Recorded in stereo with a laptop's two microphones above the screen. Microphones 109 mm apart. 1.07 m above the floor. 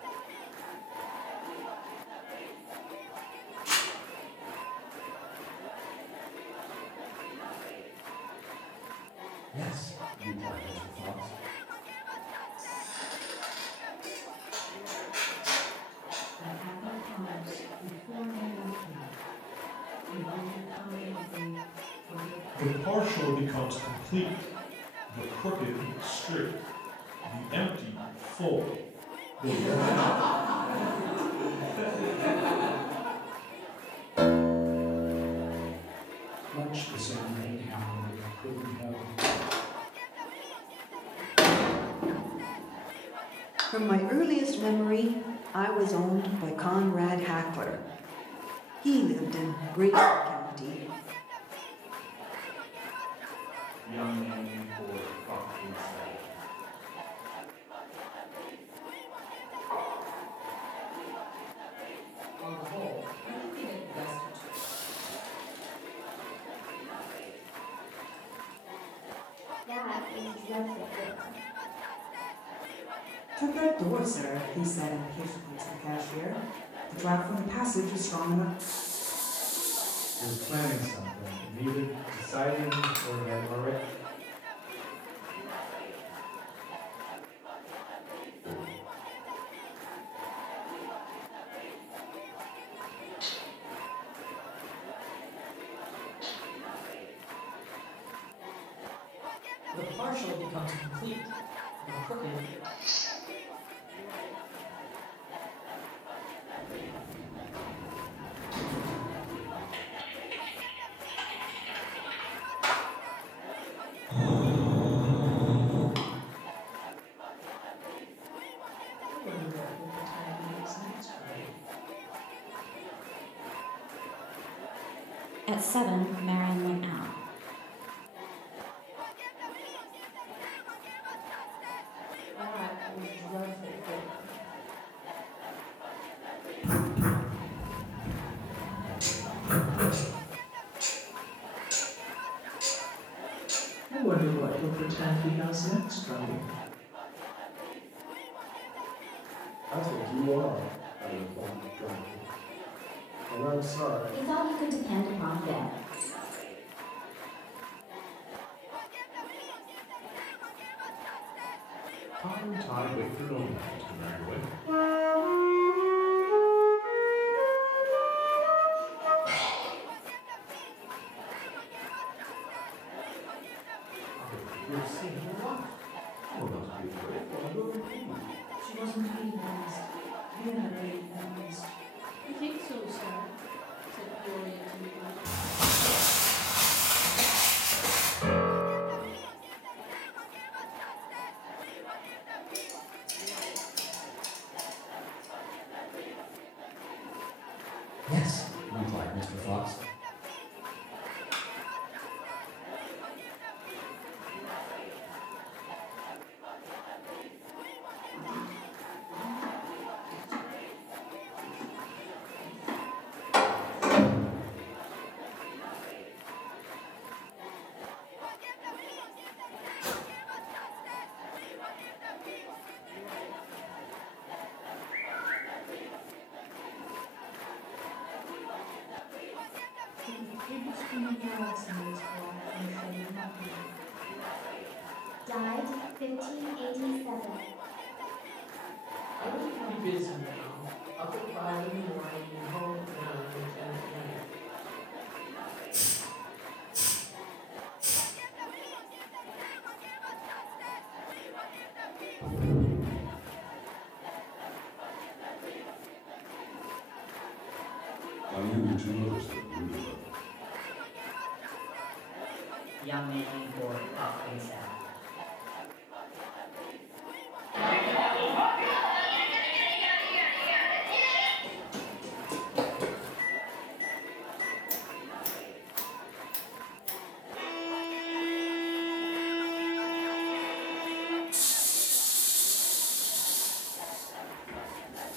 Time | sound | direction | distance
3.6 | crumpling | 5° right (ahead or behind) | 1.5 m
9.5 | a man speaking | 10° left (ahead or behind) | 1.0 m
12.6 | a squeak | 10° right (ahead or behind) | 1.0 m
16.4 | a woman speaking | 10° right (ahead or behind) | 2 m
22.6 | a man speaking | 80° left | 0.8 m
29.4 | laughter | 35° left (ahead or behind) | 2 m
34.2 | a guitar | 25° right (ahead or behind) | 1.5 m
36.5 | a man speaking | 5° left (ahead or behind) | 1.2 m
39.2 | a door slam | 10° right (ahead or behind) | 0.7 m
43.7 | a woman speaking | 5° left (ahead or behind) | 0.7 m
49.9 | a dog barking | 30° right (ahead or behind) | 0.9 m
53.8 | a woman speaking | 75° right (ahead or behind) | 1.2 m
59.7 | tapping | 30° left (ahead or behind) | 2 m
62.4 | a man speaking | 65° right (ahead or behind) | 1.6 m
64.5 | frying | 50° right (ahead or behind) | 1.1 m
69.7 | a woman speaking | 55° left (ahead or behind) | 0.6 m
73.4 | a woman speaking | 35° left (ahead or behind) | 0.8 m
78.6 | a rattle | centre (ahead or behind) | 1.4 m
80.2 | a man speaking | 10° right (ahead or behind) | 1.3 m
82.7 | crushing | 10° left (ahead or behind) | 0.5 m
88.4 | a piano | 70° right (ahead or behind) | 2.0 m
93.2 | dishes clattering | 50° left (ahead or behind) | 1.0 m
99.7 | a man speaking | 35° right (ahead or behind) | 1.2 m
102.6 | chewing | 15° right (ahead or behind) | 0.8 m
106.6 | a buzzer | 50° right (ahead or behind) | 1.3 m
109.7 | typing on a keyboard | 45° right (ahead or behind) | 1.9 m
114.1 | breathing | 60° right (ahead or behind) | 2 m
116.0 | tapping | 5° right (ahead or behind) | 0.9 m
119.1 | a woman speaking | 35° right (ahead or behind) | 1.2 m
125.5 | a woman speaking | 60° right (ahead or behind) | 0.6 m
132.4 | a woman speaking | 50° left (ahead or behind) | 0.8 m
136.6 | writing | 10° left (ahead or behind) | 1.4 m
139.0 | ticking | 45° right (ahead or behind) | 1.3 m
143.9 | a woman speaking | 45° left (ahead or behind) | 2 m
149.7 | a man speaking | 35° right (ahead or behind) | 1.3 m
154.1 | a woman speaking | 40° left (ahead or behind) | 1.0 m
155.9 | keys jangling | 40° right (ahead or behind) | 1.0 m
162.2 | a man speaking | 50° left (ahead or behind) | 0.7 m
164.7 | a flute | 70° right (ahead or behind) | 0.7 m
169.2 | breathing | 40° right (ahead or behind) | 1.6 m
174.2 | a man speaking | 50° right (ahead or behind) | 2 m
178.6 | a woman speaking | 25° right (ahead or behind) | 1.3 m
182.3 | a woman speaking | 5° right (ahead or behind) | 0.6 m
185.2 | crumpling | centre (ahead or behind) | 0.8 m
188.2 | a piano | 15° right (ahead or behind) | 1.9 m
192.5 | scissors | 35° left (ahead or behind) | 0.9 m
198.1 | a man speaking | 35° left (ahead or behind) | 0.8 m
201.3 | a clap | 70° right (ahead or behind) | 1.2 m
208.1 | chopping | 45° right (ahead or behind) | 1.9 m
213.3 | a door slam | 5° left (ahead or behind) | 1.7 m
219.8 | a whoosh | 10° right (ahead or behind) | 1.0 m
224.9 | a bird | 70° left (ahead or behind) | 0.5 m
230.1 | a woman speaking | 25° right (ahead or behind) | 0.7 m
235.3 | a woman speaking | 70° right (ahead or behind) | 1.1 m
239.2 | a woman speaking | 25° right (ahead or behind) | 1.4 m
245.7 | a hiss | 35° right (ahead or behind) | 1.3 m
252.2 | a whoosh | 70° right (ahead or behind) | 1.3 m
258.3 | a man speaking | 5° right (ahead or behind) | 1.7 m
262.8 | a woman speaking | 55° right (ahead or behind) | 1.9 m
267.5 | a shout | 60° right (ahead or behind) | 1.8 m
271.4 | running footsteps | 40° right (ahead or behind) | 1.6 m
273.2 | a microwave | 55° left (ahead or behind) | 1.0 m
274.7 | scissors | 60° right (ahead or behind) | 1.5 m
277.3 | a violin | 15° right (ahead or behind) | 0.6 m
281.3 | a rattle | 20° left (ahead or behind) | 1.5 m